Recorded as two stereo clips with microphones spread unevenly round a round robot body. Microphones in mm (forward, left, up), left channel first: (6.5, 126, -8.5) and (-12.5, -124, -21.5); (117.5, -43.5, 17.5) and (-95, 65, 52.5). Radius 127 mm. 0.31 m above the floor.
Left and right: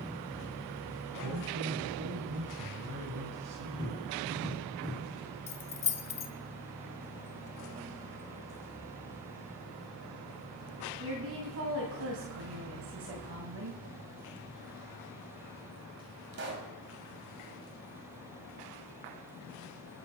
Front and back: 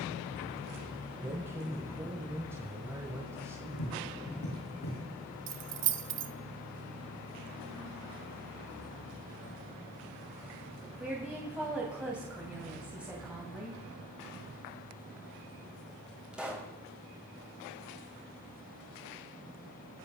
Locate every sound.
1.2 s a man speaking: 120° right, 1.5 m
3.7 s tapping: 20° right, 8 m
5.5 s keys jangling: 145° left, 0.9 m
11.0 s a woman speaking: 115° right, 2.5 m
16.3 s a pop: 115° right, 2 m